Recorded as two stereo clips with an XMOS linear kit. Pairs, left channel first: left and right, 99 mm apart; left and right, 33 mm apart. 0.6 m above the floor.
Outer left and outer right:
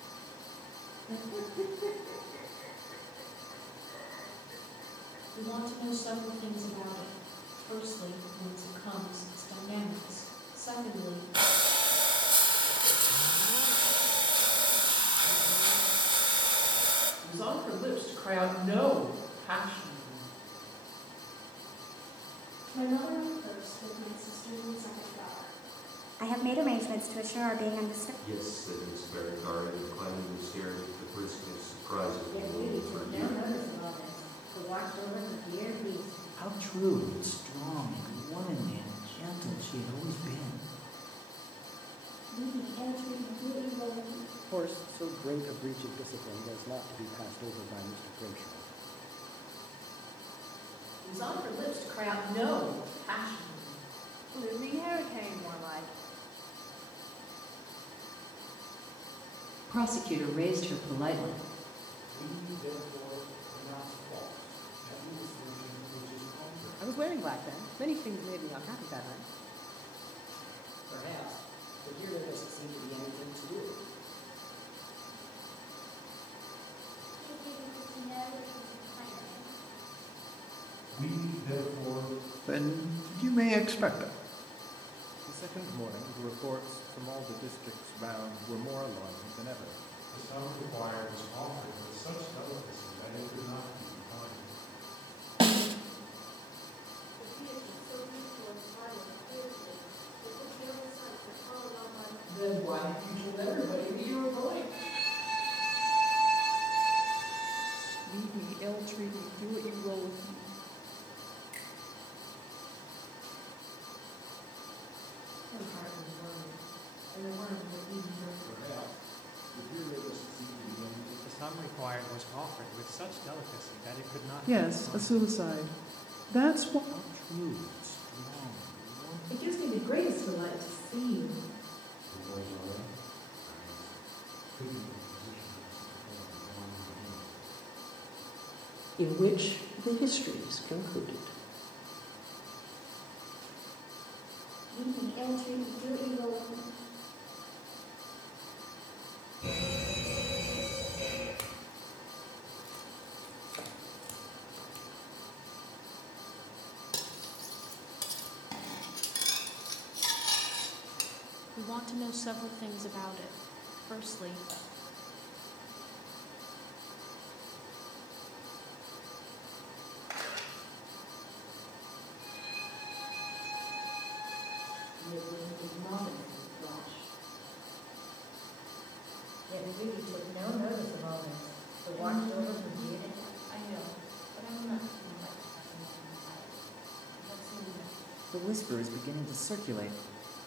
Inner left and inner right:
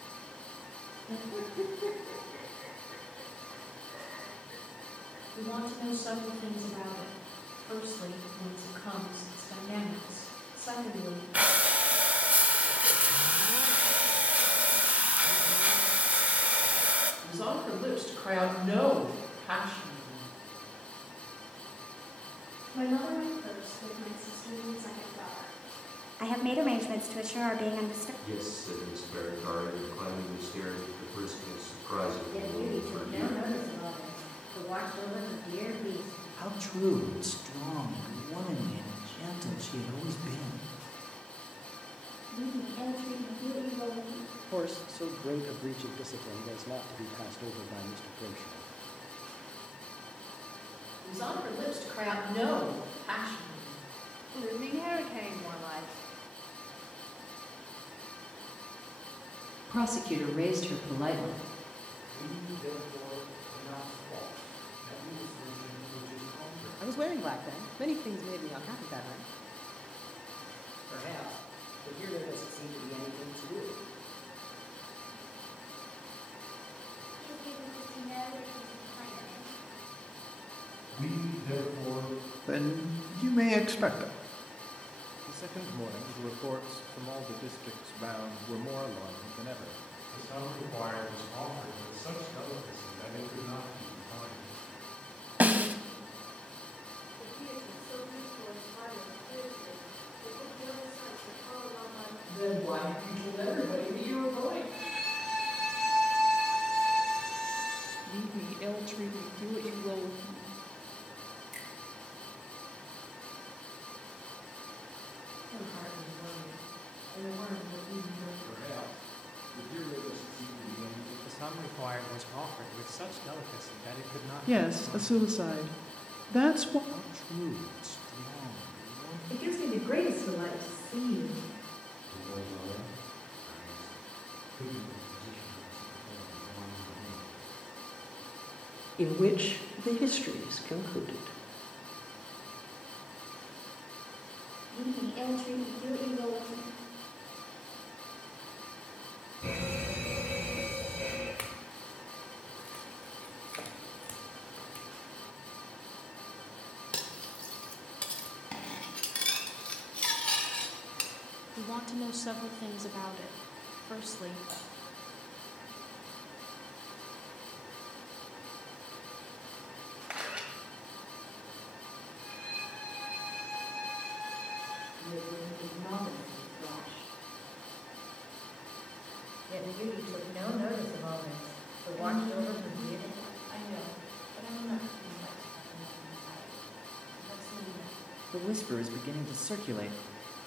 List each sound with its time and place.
1.1 s laughter: 20° left (ahead or behind), 1.3 m
5.3 s a woman speaking: 75° left (ahead or behind), 2.5 m
11.3 s breathing: 50° right (ahead or behind), 0.6 m
17.2 s a woman speaking: 15° right (ahead or behind), 3 m
22.7 s a woman speaking: 45° left (ahead or behind), 4 m
26.2 s a woman speaking: 25° right (ahead or behind), 0.9 m
28.2 s a man speaking: 20° right (ahead or behind), 4 m
32.3 s a woman speaking: 40° left (ahead or behind), 1.6 m
36.4 s a man speaking: 15° left (ahead or behind), 1.3 m
42.3 s a woman speaking: 70° left (ahead or behind), 5 m
44.5 s a man speaking: 15° right (ahead or behind), 0.7 m
51.0 s a woman speaking: 25° right (ahead or behind), 2.5 m
54.3 s a woman speaking: 30° right (ahead or behind), 1.1 m
59.7 s a woman speaking: 10° right (ahead or behind), 1.1 m
62.1 s a man speaking: 80° left, 4.5 m
66.8 s a man speaking: 15° right (ahead or behind), 0.6 m
70.9 s a man speaking: 70° left (ahead or behind), 1.7 m
77.2 s a woman speaking: 25° left (ahead or behind), 4 m
80.9 s a man speaking: 20° left (ahead or behind), 4.5 m
82.5 s a man speaking: 5° left (ahead or behind), 0.8 m
85.3 s a man speaking: 25° right (ahead or behind), 0.8 m
90.1 s a man speaking: 55° left (ahead or behind), 3.5 m
95.4 s a snare drum: 60° right (ahead or behind), 0.6 m
97.2 s a woman speaking: 60° left (ahead or behind), 2 m
102.3 s a woman speaking: 25° left (ahead or behind), 4.5 m
104.7 s a violin: 5° left (ahead or behind), 2 m
108.1 s a woman speaking: 25° right (ahead or behind), 0.8 m
111.5 s a finger snap: 5° left (ahead or behind), 2.5 m
115.5 s a woman speaking: 15° left (ahead or behind), 3 m
118.4 s a man speaking: 50° left (ahead or behind), 5.5 m
121.2 s a man speaking: 5° right (ahead or behind), 0.9 m
124.5 s a woman speaking: 25° right (ahead or behind), 0.6 m
126.9 s a man speaking: 20° right (ahead or behind), 0.7 m
129.3 s a woman speaking: 50° left (ahead or behind), 2 m
132.1 s a man speaking: 30° left (ahead or behind), 2.0 m
139.0 s a woman speaking: 45° left (ahead or behind), 0.9 m
144.7 s a woman speaking: 30° left (ahead or behind), 1.8 m
149.4 s an alarm: 80° left, 4.5 m
151.4 s a clink: 55° left (ahead or behind), 1.2 m
156.9 s cutlery clinking: 35° left (ahead or behind), 1.0 m
161.6 s a woman speaking: 5° left (ahead or behind), 0.6 m
164.5 s typing on a keyboard: 75° left (ahead or behind), 3.5 m
170.1 s a camera shutter: 35° right (ahead or behind), 1.7 m
172.2 s a violin: 60° left (ahead or behind), 4.5 m
175.0 s a woman speaking: 65° left (ahead or behind), 5.5 m
179.5 s a woman speaking: 40° right (ahead or behind), 2 m
182.0 s a woman speaking: 10° right (ahead or behind), 3.5 m
188.3 s a man speaking: 30° right (ahead or behind), 0.7 m